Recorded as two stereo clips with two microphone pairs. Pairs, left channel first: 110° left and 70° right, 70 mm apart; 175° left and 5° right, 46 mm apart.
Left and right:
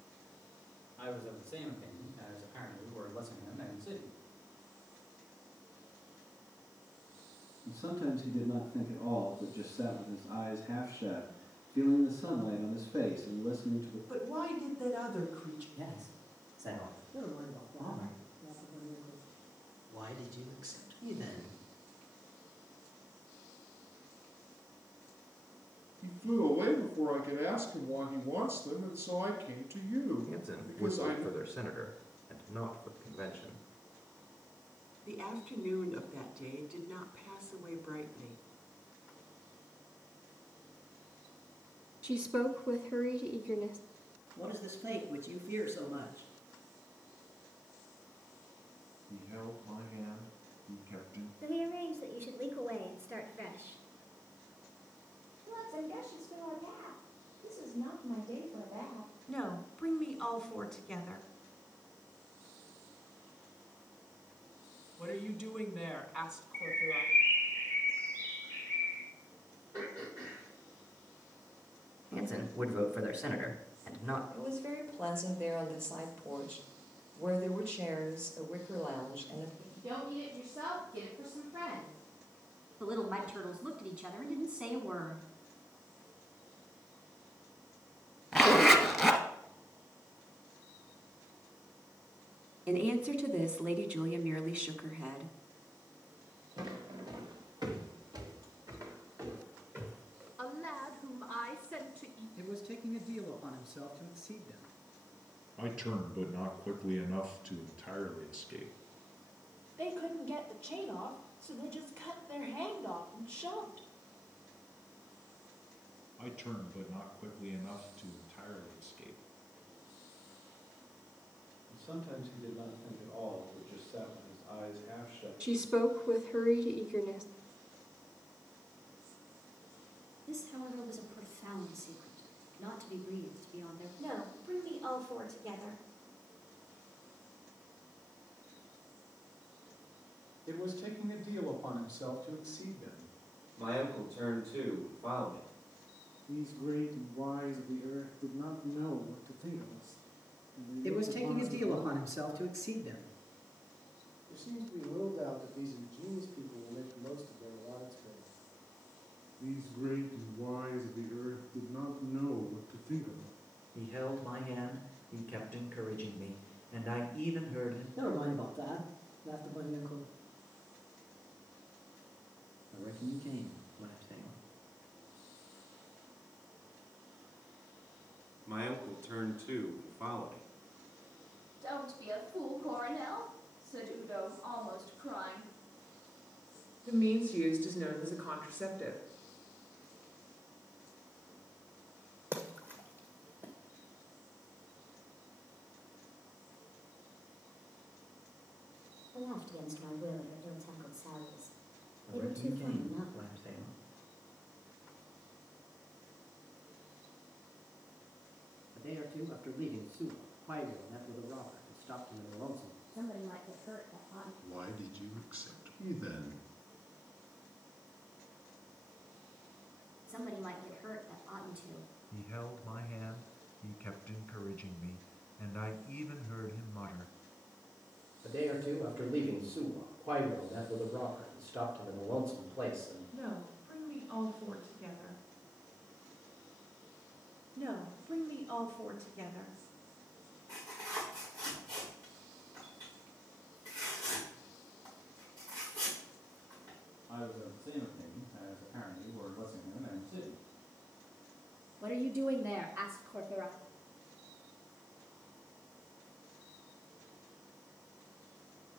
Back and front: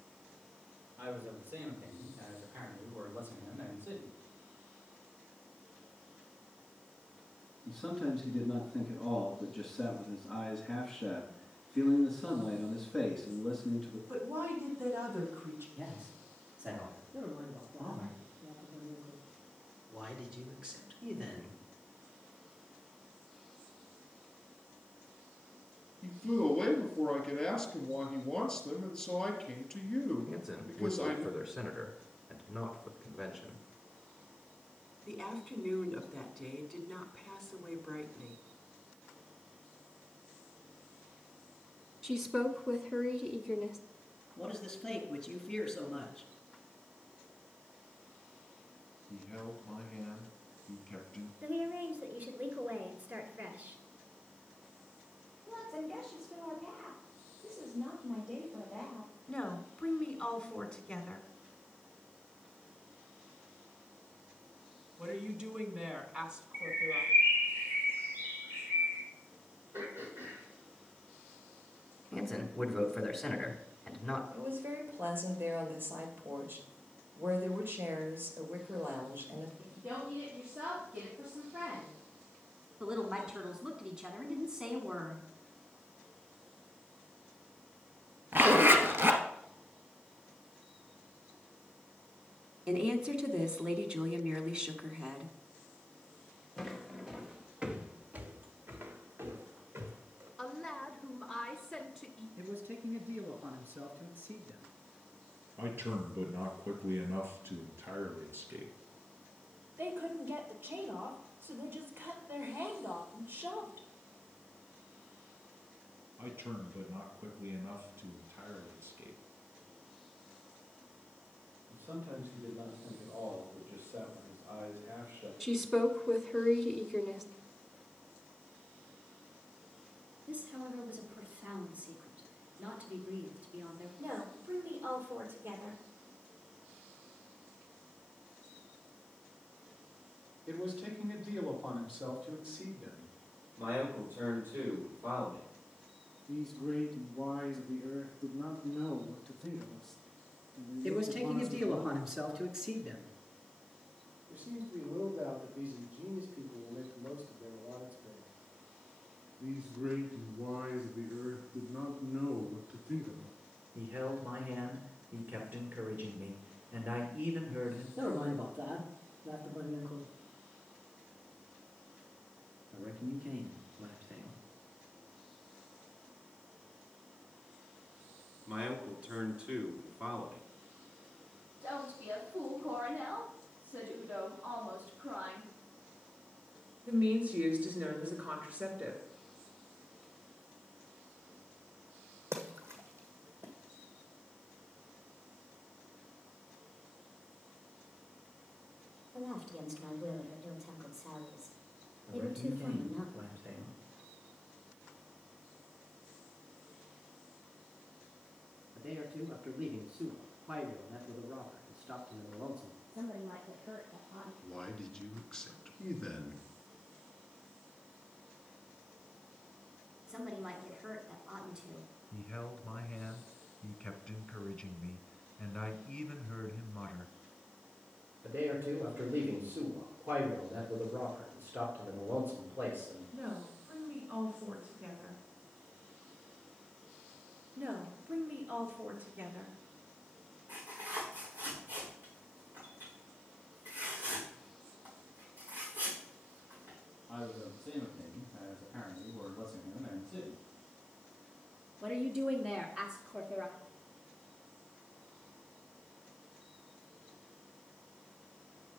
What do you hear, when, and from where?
1.0 s a man speaking: 35° right, 3 m; by 4.2 s 45° right, 6.5 m
7.7 s a man speaking: 100° right, 5.5 m
14.1 s a woman speaking: 15° right, 4 m
15.8 s a man speaking: 70° right, 5 m
17.1 s a man speaking: 60° right, 2.5 m
19.9 s a man speaking: 75° right, 3.5 m
26.0 s a man speaking: 110° right, 3 m
30.3 s a man speaking: 75° right, 1.7 m
35.1 s a woman speaking: 115° right, 1.5 m
42.0 s a woman speaking: 80° right, 1.2 m
44.4 s a man speaking: 110° right, 2.5 m
49.1 s a man speaking: 105° right, 3 m
51.4 s a woman speaking: 35° right, 1.8 m
55.5 s a woman speaking: 80° right, 5 m
59.3 s a woman speaking: straight behind, 1.1 m
65.0 s a woman speaking: straight ahead, 1.3 m
66.5 s a bird: 25° right, 1.9 m
69.7 s throat clearing: 35° right, 5 m
72.1 s a man speaking: 100° right, 1.7 m
74.3 s a woman speaking: 25° right, 2.5 m
79.6 s a woman speaking: 55° right, 4.5 m
82.8 s a woman speaking: 35° right, 1.2 m
88.3 s a zipper: 10° left, 1.3 m
92.7 s a woman speaking: 35° right, 1.1 m
96.6 s footsteps: 95° right, 1.6 m; by 100.3 s 15° right, 2 m
100.4 s a woman speaking: 75° right, 1.7 m
102.4 s a man speaking: straight ahead, 2.5 m
105.6 s a man speaking: 5° right, 3 m
109.8 s a woman speaking: 25° right, 2.5 m
116.2 s a man speaking: 5° right, 2.5 m
121.7 s a man speaking: 30° right, 5.5 m
125.4 s a woman speaking: 90° right, 1.3 m
130.3 s a woman speaking: 50° right, 3 m
134.0 s a woman speaking: 35° right, 3.5 m
140.5 s a man speaking: 80° right, 4 m
143.6 s a man speaking: 40° right, 5 m
146.3 s a man speaking: 110° right, 5 m
150.8 s a man speaking: 80° right, 2 m
154.3 s a man speaking: 60° right, 5 m
159.4 s a man speaking: 50° right, 1.5 m
163.8 s a man speaking: 30° right, 1.8 m
168.0 s a man speaking: 50° right, 4 m
172.7 s a man speaking: 55° right, 2.5 m
178.5 s a man speaking: 50° right, 1.9 m
181.6 s a woman speaking: 55° right, 5.5 m
186.9 s a woman speaking: 35° right, 2.0 m
192.3 s a splash: 15° right, 1.5 m
199.1 s a woman speaking: 90° right, 3 m
202.1 s a man speaking: 40° right, 3.5 m
208.8 s a man speaking: 45° right, 1.2 m
212.9 s a woman speaking: 5° right, 4 m
214.4 s a man speaking: 120° right, 2 m
220.1 s a woman speaking: 40° right, 1.3 m
222.1 s a man speaking: 145° left, 1.1 m
228.2 s a man speaking: 40° right, 3 m
233.1 s a woman speaking: 20° right, 1.8 m
237.6 s a woman speaking: 40° right, 2.0 m
240.5 s tearing paper: 40° right, 5.5 m
247.1 s a man speaking: 105° right, 3 m
251.8 s a woman speaking: 75° right, 1.5 m